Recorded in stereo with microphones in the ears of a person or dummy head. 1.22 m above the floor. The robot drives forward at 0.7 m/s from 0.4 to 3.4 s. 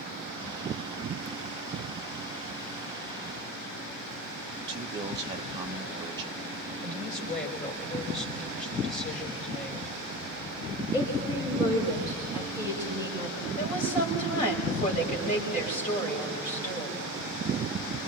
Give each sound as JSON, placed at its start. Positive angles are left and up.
{"t": 4.7, "sound": "a man speaking", "side_deg": -25, "distance_m": 1.2}
{"t": 6.8, "sound": "a woman speaking", "side_deg": 40, "distance_m": 5.0}
{"t": 10.9, "sound": "a woman speaking", "side_deg": 20, "distance_m": 4.5}
{"t": 13.6, "sound": "a woman speaking", "side_deg": 25, "distance_m": 7.0}